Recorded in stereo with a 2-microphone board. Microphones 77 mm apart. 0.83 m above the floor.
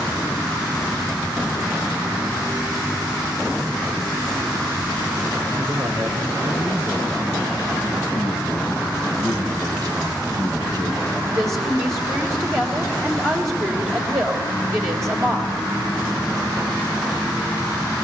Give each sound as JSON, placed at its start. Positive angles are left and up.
{"t": 5.6, "sound": "a man speaking", "side_deg": -60, "distance_m": 3.0}
{"t": 11.3, "sound": "a woman speaking", "side_deg": -35, "distance_m": 3.5}